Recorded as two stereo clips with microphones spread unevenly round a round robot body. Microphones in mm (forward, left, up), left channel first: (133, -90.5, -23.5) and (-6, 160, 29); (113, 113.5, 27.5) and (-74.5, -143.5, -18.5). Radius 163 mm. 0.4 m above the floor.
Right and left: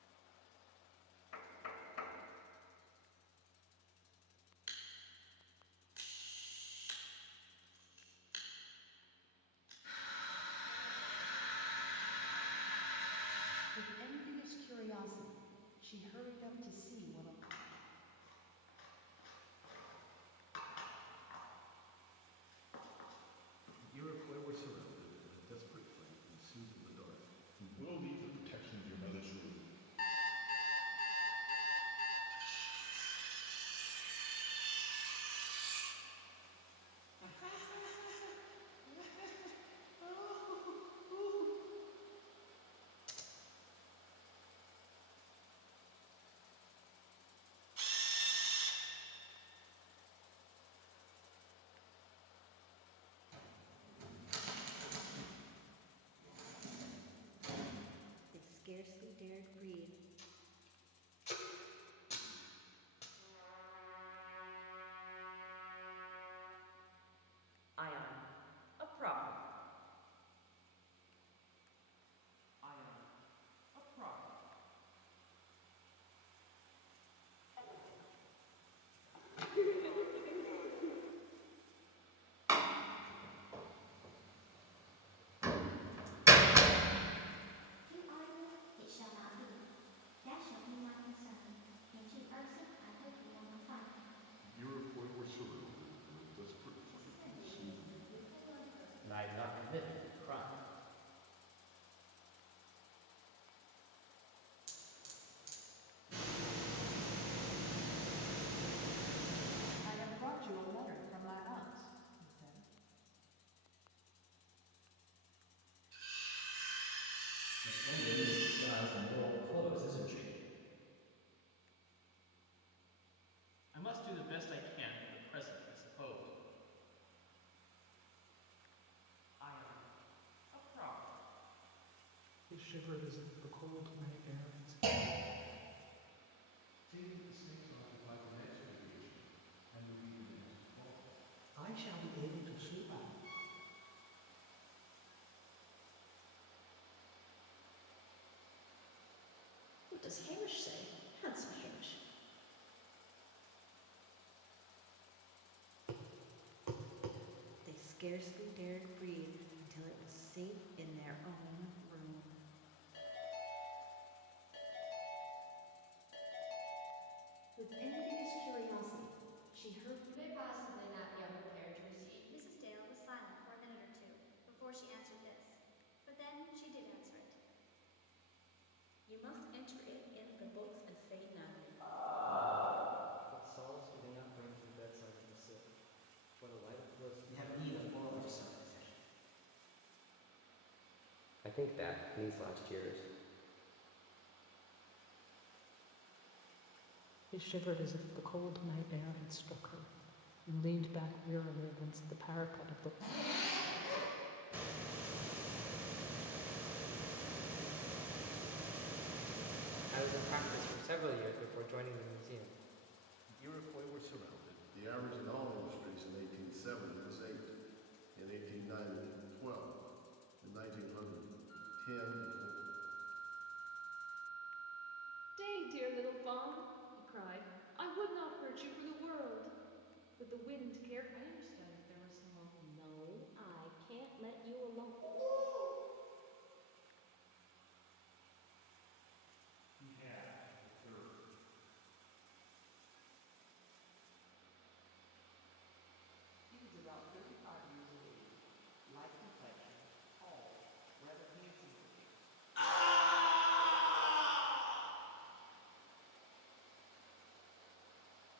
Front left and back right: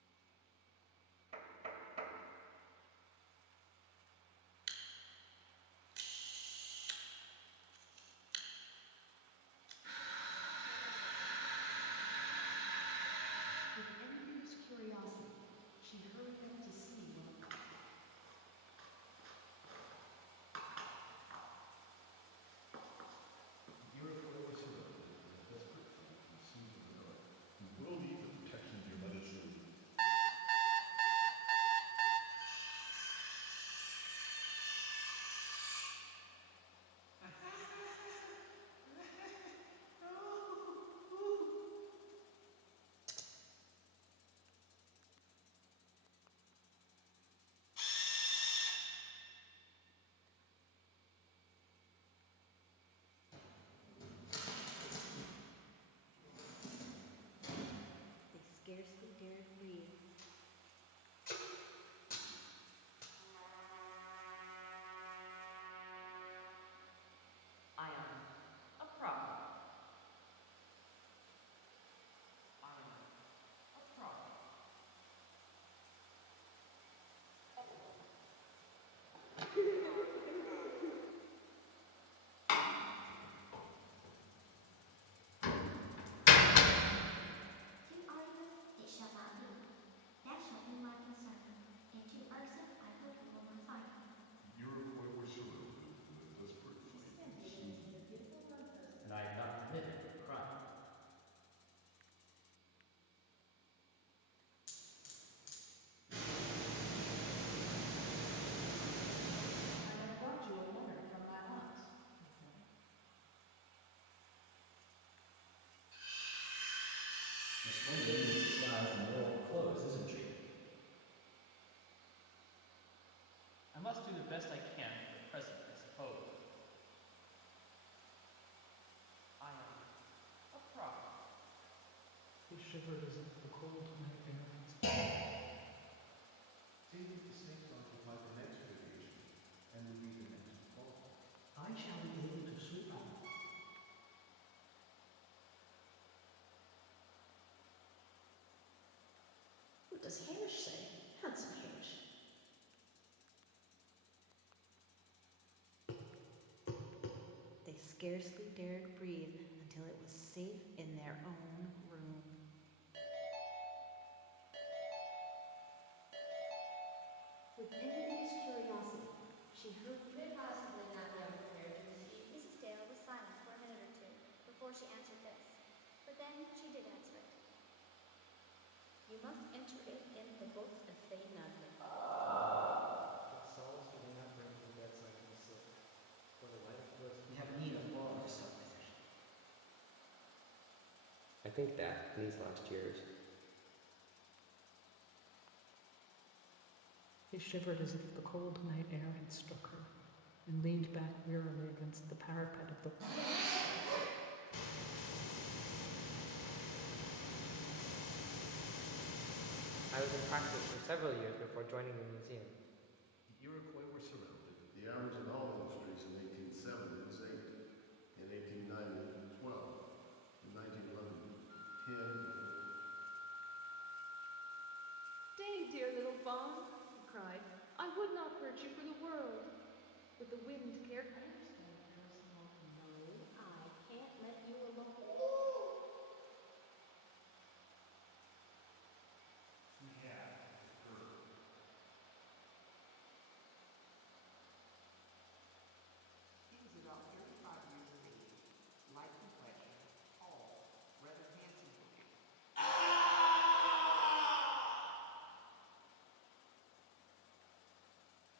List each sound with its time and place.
1.3 s knocking: 60° right, 1.3 m
4.7 s a camera shutter: 150° right, 1.4 m
9.8 s crushing: 70° right, 6 m
13.8 s a woman speaking: 15° left, 2.5 m
17.4 s scissors: 75° right, 1.8 m
23.8 s a man speaking: 40° left, 3.5 m
27.6 s a man speaking: 10° right, 1.8 m
30.0 s an alarm clock: 125° right, 1.0 m
32.3 s cutlery clinking: 140° left, 0.8 m
37.2 s laughter: 5° left, 2.5 m
43.1 s scissors: 105° right, 1.0 m
47.8 s a drill: 75° left, 1.8 m
53.3 s a cupboard door: 135° left, 2.5 m
58.3 s a woman speaking: 95° left, 0.8 m
60.2 s tape being pulled: 10° right, 2 m
63.1 s a trumpet: 120° right, 3 m
67.8 s a man speaking: 65° left, 1.8 m
72.6 s a man speaking: 50° left, 4 m
77.6 s a drawer: 55° right, 1.3 m
79.5 s laughter: 30° right, 0.9 m
82.5 s a door slam: 35° left, 0.9 m
87.9 s a woman speaking: 175° right, 3.5 m
94.4 s a man speaking: 45° left, 3 m
96.9 s a woman speaking: 60° right, 3 m
99.0 s a man speaking: 100° left, 1.7 m
104.7 s dripping: 110° left, 2.5 m
106.1 s a hiss: 175° left, 5.5 m
109.8 s a woman speaking: 20° left, 3 m
115.9 s cutlery clinking: 150° left, 4 m
117.6 s a man speaking: 85° right, 4.5 m
123.7 s a man speaking: 25° right, 2.5 m
129.4 s a man speaking: 50° right, 3 m
132.5 s a woman speaking: 115° left, 1.4 m
134.8 s a clunk: 110° left, 3 m
136.9 s a man speaking: 105° right, 5.5 m
141.6 s a man speaking: 105° left, 2.5 m
143.2 s a violin: 170° right, 4 m
149.9 s a woman speaking: 30° right, 1.6 m
155.9 s a thud: 105° left, 1.9 m
157.7 s a woman speaking: 160° left, 0.9 m
162.9 s a ringtone: 95° right, 2.5 m
167.6 s a woman speaking: 25° right, 1.6 m
170.1 s a woman speaking: 155° left, 5.5 m
172.3 s a woman speaking: 55° right, 1.7 m
179.1 s a woman speaking: 50° right, 1.8 m
181.8 s breathing: 95° right, 5 m
183.3 s a man speaking: straight ahead, 1.6 m
187.3 s a man speaking: 85° right, 3 m
191.4 s a man speaking: 115° right, 0.8 m
197.3 s a woman speaking: 5° right, 0.9 m
203.0 s a zipper: 95° right, 5 m
204.5 s a hiss: 30° left, 1.0 m
209.9 s a man speaking: 175° left, 0.9 m
213.3 s a man speaking: 15° left, 1.6 m
214.7 s a man speaking: 90° left, 2.5 m
221.5 s a flute: 50° right, 1.9 m
225.4 s a woman speaking: straight behind, 1.1 m
231.1 s a woman speaking: 85° left, 2.5 m
232.6 s a woman speaking: 45° left, 1.0 m
235.0 s a bird: 175° left, 3 m
239.8 s a man speaking: 120° right, 4 m
246.5 s a woman speaking: 165° right, 3 m
252.6 s a scream: 15° right, 3 m